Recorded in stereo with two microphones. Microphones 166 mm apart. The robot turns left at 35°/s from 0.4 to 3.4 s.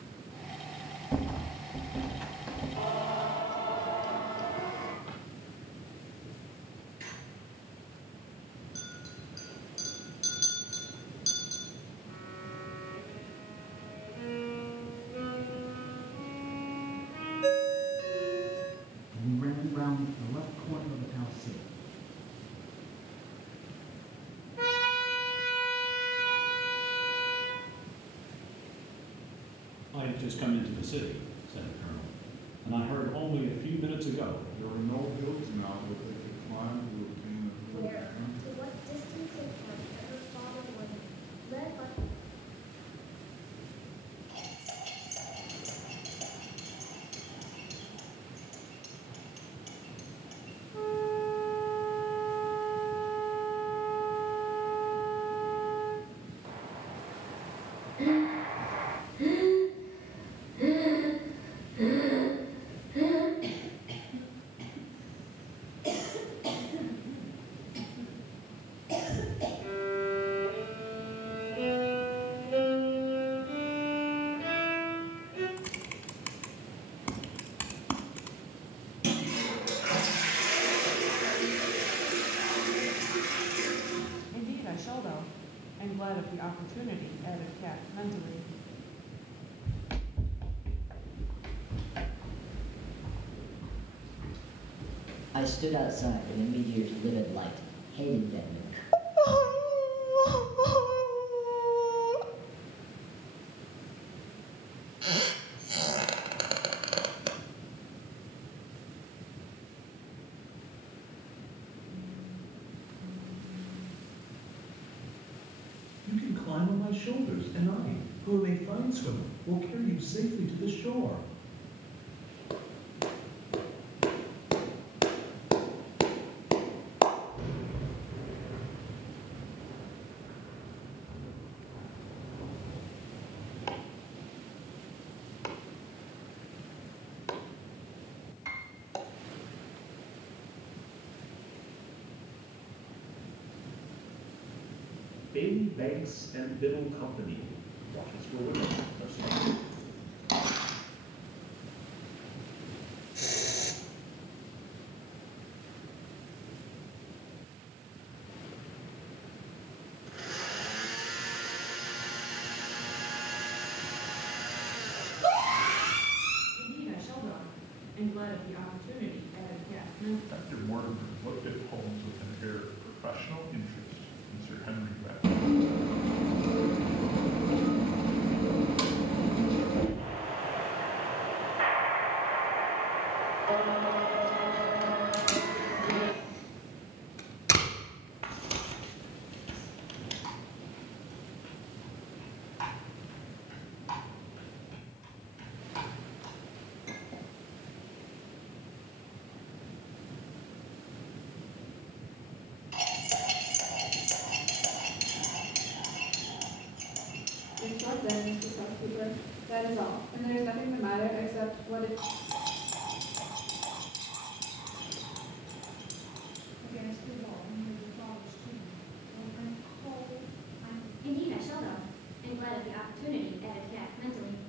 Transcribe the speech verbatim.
Round the left corner of the house here. I have just come into the city, said the colonel, and I heard only a few minutes ago. There are no hills now that they could climb to obtain the Where? To what distance it was that her father was led by... Indeed, I shall though, and glad of the opportunity, added Cat mentally. I stood outside in the meteor's livid light, hated Denmark. You can climb on my shoulders, and I, who am a fine swimmer, will carry you safely to the shore. Bailey Banks and Biddle Company. Watches for women. That's Indeed, I shall go, and glad of the opportunity, added Cat. Doctor Mortimer looked at Holmes with an air of professional interest. Sir Henry wept. It's not dead, Missus Housekeeper. That is all. And there is nothing the matter except what it... Against the wall near your father's tomb. Well, I'm cold. I'm... Indeed, I shall go. And glad of the opportunity, added Cat mentally.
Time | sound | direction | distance
1.1 | a rattle | 15° left (ahead or behind) | 1.2 m
2.8 | singing | 40° left (ahead or behind) | 1.4 m
5.1 | a drawer | 40° right (ahead or behind) | 2.5 m
7.0 | a squeak | 55° right (ahead or behind) | 3.5 m
8.8 | a clink | 20° right (ahead or behind) | 3 m
12.1 | a violin | 60° right (ahead or behind) | 3.5 m
17.4 | a ringtone | 20° right (ahead or behind) | 2 m
19.1 | a man speaking | centre (ahead or behind) | 1.7 m
24.6 | a trumpet | 70° right (ahead or behind) | 1.9 m
29.9 | a man speaking | 40° right (ahead or behind) | 1.3 m
34.5 | a man speaking | 60° right (ahead or behind) | 1.9 m
37.7 | a woman speaking | 15° left (ahead or behind) | 3 m
42.0 | a thud | 25° left (ahead or behind) | 1.1 m
44.3 | cutlery clinking | 45° right (ahead or behind) | 3 m
50.7 | a flute | 5° left (ahead or behind) | 0.6 m
56.5 | an explosion | 35° right (ahead or behind) | 1.3 m
58.0 | breathing | 55° right (ahead or behind) | 4.5 m
63.4 | a cough | 60° right (ahead or behind) | 5.5 m
69.6 | a violin | 35° right (ahead or behind) | 4.5 m
75.6 | typing on a keyboard | 10° left (ahead or behind) | 0.6 m
79.0 | a toilet flushing | 80° right | 1.9 m
84.3 | a woman speaking | 20° left (ahead or behind) | 1.5 m
89.7 | running footsteps | 10° right (ahead or behind) | 1.5 m
95.3 | a man speaking | 45° right (ahead or behind) | 1.6 m
98.9 | crying | 30° left (ahead or behind) | 0.5 m
105.0 | a squeak | 30° right (ahead or behind) | 0.7 m
111.9 | a phone buzzing | 35° right (ahead or behind) | 4 m
116.1 | a man speaking | 35° right (ahead or behind) | 3 m
122.5 | a clap | 30° left (ahead or behind) | 1.1 m
127.3 | a crack | 45° right (ahead or behind) | 5.5 m
133.7 | chopping | 20° left (ahead or behind) | 0.9 m
138.4 | a piano | 20° right (ahead or behind) | 1.5 m
145.3 | a woman speaking | 60° right (ahead or behind) | 3 m
148.5 | chewing | 70° right (ahead or behind) | 1.6 m
150.3 | crumpling | 25° right (ahead or behind) | 1.2 m
153.2 | a hiss | 80° left | 0.6 m
160.1 | a blender | centre (ahead or behind) | 1.3 m
165.2 | a scream | 50° right (ahead or behind) | 4 m
166.6 | a woman speaking | 10° left (ahead or behind) | 3 m
170.3 | a man speaking | 20° right (ahead or behind) | 1.6 m
175.2 | dishes clattering | 30° right (ahead or behind) | 1.6 m
180.0 | an explosion | 35° right (ahead or behind) | 2.5 m
183.5 | singing | 70° right (ahead or behind) | 0.8 m
185.1 | tape being pulled | 15° left (ahead or behind) | 1.2 m
188.2 | tearing paper | 35° right (ahead or behind) | 1.0 m
190.2 | typing on a keyboard | 50° right (ahead or behind) | 3.5 m
196.9 | a clink | 20° right (ahead or behind) | 2.5 m
202.7 | cutlery clinking | 60° right (ahead or behind) | 1.4 m
207.6 | a woman speaking | 50° right (ahead or behind) | 6 m
212.0 | cutlery clinking | 25° right (ahead or behind) | 1.4 m
216.6 | a woman speaking | 65° right (ahead or behind) | 3.5 m
219.3 | a woman speaking | 30° right (ahead or behind) | 4 m
221.0 | a woman speaking | 65° right (ahead or behind) | 3.5 m